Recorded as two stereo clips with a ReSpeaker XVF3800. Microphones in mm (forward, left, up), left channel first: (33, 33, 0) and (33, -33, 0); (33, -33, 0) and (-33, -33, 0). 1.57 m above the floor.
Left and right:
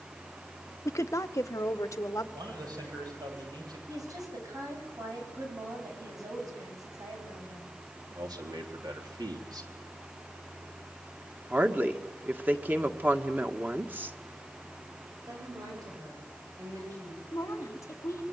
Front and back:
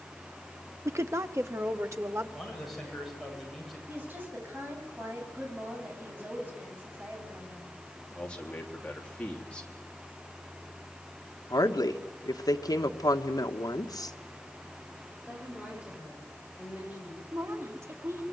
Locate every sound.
0.8 s a woman speaking: 135° left, 0.8 m; by 2.2 s 130° left, 2.5 m
2.3 s a man speaking: 90° right, 8.5 m
3.9 s a woman speaking: 120° right, 9 m
8.1 s a man speaking: 75° right, 4 m
11.5 s a woman speaking: 25° right, 1.8 m
15.3 s a woman speaking: 110° right, 8.5 m
17.3 s a woman speaking: 135° left, 4.5 m